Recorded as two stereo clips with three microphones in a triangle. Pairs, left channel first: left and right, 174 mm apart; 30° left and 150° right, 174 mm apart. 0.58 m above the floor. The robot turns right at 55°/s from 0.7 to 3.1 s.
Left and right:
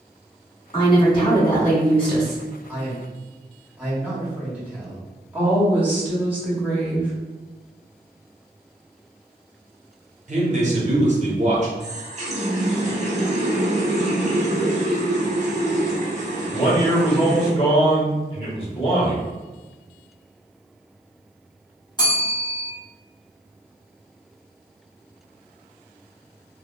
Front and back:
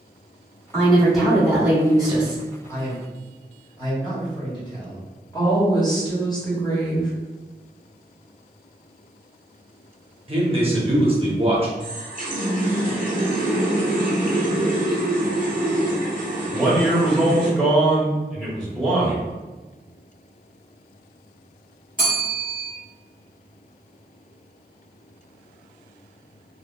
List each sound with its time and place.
0.7 s a woman speaking: 95° left, 0.8 m; by 2.4 s 170° right, 0.8 m
2.7 s a man speaking: 35° right, 1.4 m; by 5.1 s 15° right, 1.4 m
5.3 s a woman speaking: 15° right, 1.2 m
10.3 s a man speaking: 110° right, 0.8 m
11.8 s a running tap: 125° right, 0.8 m
16.5 s a man speaking: 115° left, 1.2 m
22.0 s a bell: 30° left, 1.4 m